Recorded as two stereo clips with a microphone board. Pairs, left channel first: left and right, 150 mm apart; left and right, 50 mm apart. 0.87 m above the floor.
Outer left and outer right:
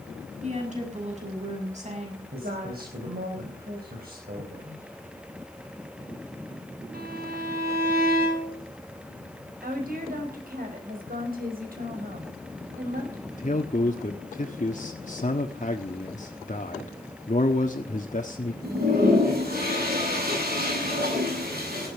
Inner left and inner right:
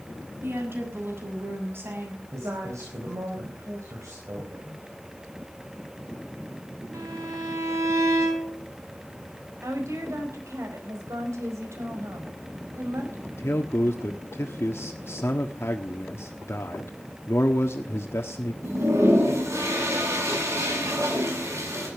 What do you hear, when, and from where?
0.4 s a woman speaking: 50° right (ahead or behind), 7 m
2.3 s a woman speaking: 85° right, 4.5 m
6.9 s a violin: 85° right, 5 m
9.6 s a woman speaking: 75° right (ahead or behind), 5.5 m
13.3 s a man speaking: 55° left (ahead or behind), 1.4 m
18.6 s a toilet flushing: 85° right, 8 m